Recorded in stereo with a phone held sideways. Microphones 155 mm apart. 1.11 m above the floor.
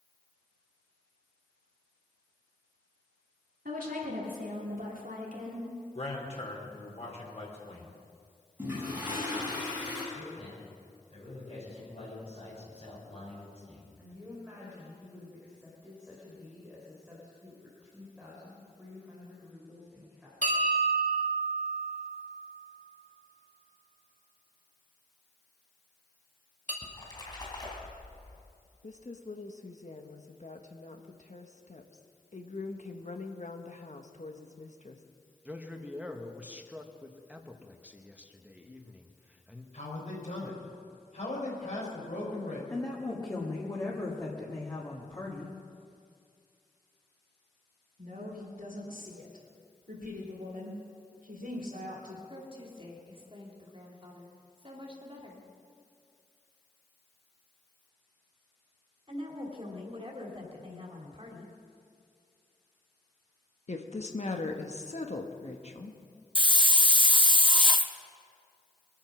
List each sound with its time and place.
3.6 s a woman speaking: 80° right, 3 m; by 5.7 s 70° right (ahead or behind), 3 m
6.0 s a man speaking: 50° left (ahead or behind), 3 m
8.6 s a toilet flushing: 15° right (ahead or behind), 7.5 m
10.1 s a man speaking: 45° left (ahead or behind), 8 m
14.0 s a woman speaking: 10° right (ahead or behind), 4 m
20.4 s a bell: 55° left (ahead or behind), 2.5 m
26.8 s a splash: 30° left (ahead or behind), 3 m
28.8 s a woman speaking: 55° left (ahead or behind), 1.1 m
35.5 s a man speaking: 10° right (ahead or behind), 1.2 m
39.7 s a man speaking: 55° left (ahead or behind), 4.5 m
42.7 s a woman speaking: 25° left (ahead or behind), 1.9 m
48.0 s a woman speaking: 80° right, 4 m
52.3 s a woman speaking: 40° right (ahead or behind), 3 m
59.1 s a woman speaking: 40° right (ahead or behind), 3 m
63.7 s a woman speaking: 50° left (ahead or behind), 1.1 m
66.3 s a hiss: 35° right (ahead or behind), 0.7 m